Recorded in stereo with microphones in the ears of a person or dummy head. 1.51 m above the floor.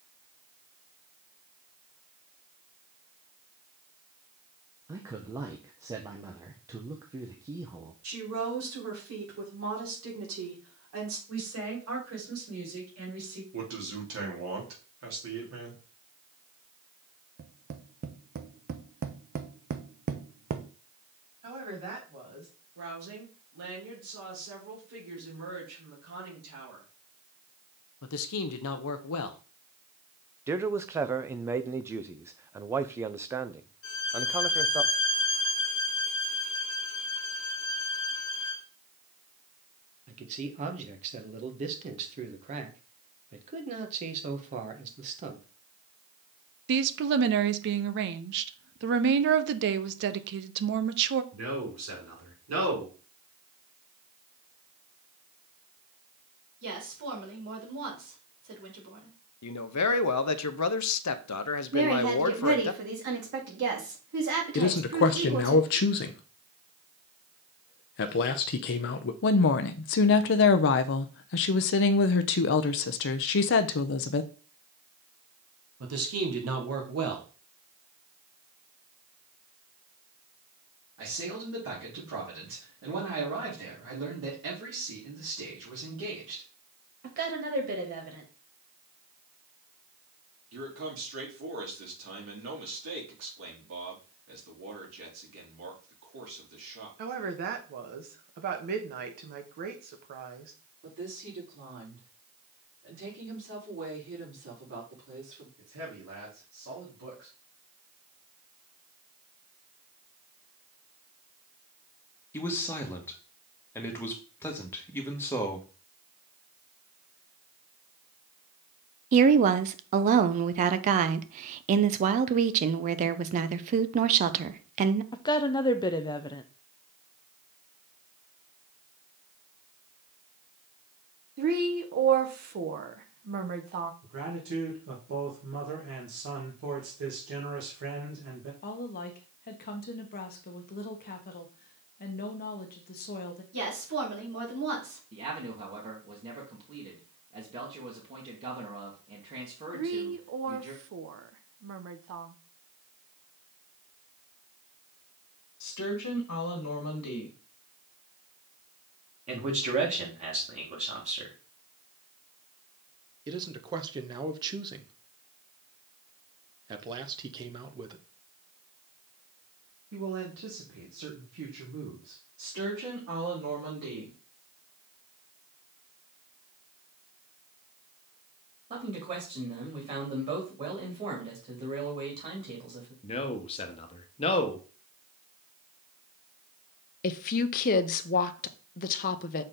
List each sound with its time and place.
4.9 s a man speaking: 20° right (ahead or behind), 0.7 m
8.0 s a woman speaking: 80° right, 4 m
11.3 s a woman speaking: 90° right, 5 m
13.5 s a man speaking: 80° right, 3 m
17.4 s tapping: 45° right (ahead or behind), 0.7 m
21.4 s a woman speaking: 45° right (ahead or behind), 3.5 m
22.8 s a woman speaking: 75° right (ahead or behind), 4 m
28.0 s a man speaking: 75° left (ahead or behind), 0.7 m
30.5 s a man speaking: 15° right (ahead or behind), 0.5 m
33.8 s a violin: 60° left (ahead or behind), 1.5 m
40.1 s a man speaking: 45° right (ahead or behind), 1.3 m
46.7 s a woman speaking: 70° right (ahead or behind), 0.8 m
51.3 s a man speaking: 85° right, 5 m
56.6 s a woman speaking: 70° right (ahead or behind), 3 m
59.4 s a man speaking: 85° left, 0.7 m
61.7 s a woman speaking: 55° right (ahead or behind), 2.5 m
64.5 s a man speaking: 50° left (ahead or behind), 0.6 m
69.2 s a woman speaking: 50° left (ahead or behind), 0.6 m
75.8 s a man speaking: 80° right, 1.7 m
81.0 s a man speaking: 75° right (ahead or behind), 4 m
87.0 s a woman speaking: 55° right (ahead or behind), 2.5 m
90.5 s a man speaking: 80° right, 3 m
97.0 s a woman speaking: 50° right (ahead or behind), 1.2 m
100.8 s a woman speaking: 65° right (ahead or behind), 4.5 m
105.6 s a man speaking: 75° right (ahead or behind), 3.5 m
112.3 s a man speaking: 10° left (ahead or behind), 1.4 m
119.1 s a woman speaking: 45° right (ahead or behind), 0.7 m
125.1 s a woman speaking: 20° left (ahead or behind), 0.5 m
131.4 s a woman speaking: 50° right (ahead or behind), 1.1 m
134.0 s a man speaking: 75° right (ahead or behind), 1.9 m
138.6 s a woman speaking: 45° left (ahead or behind), 1.0 m
143.5 s a woman speaking: 80° right, 4.5 m
145.1 s a man speaking: 35° right (ahead or behind), 1.9 m
149.7 s a woman speaking: 70° right (ahead or behind), 0.7 m
155.6 s a woman speaking: 80° left, 1.5 m
159.3 s a man speaking: 35° right (ahead or behind), 1.7 m
163.3 s a man speaking: 30° right (ahead or behind), 0.8 m
169.9 s a man speaking: 70° right (ahead or behind), 1.5 m
172.4 s a woman speaking: 60° right (ahead or behind), 3.5 m
178.7 s a man speaking: 40° right (ahead or behind), 2.5 m
183.0 s a man speaking: 25° left (ahead or behind), 1.1 m
187.0 s a woman speaking: 45° left (ahead or behind), 0.7 m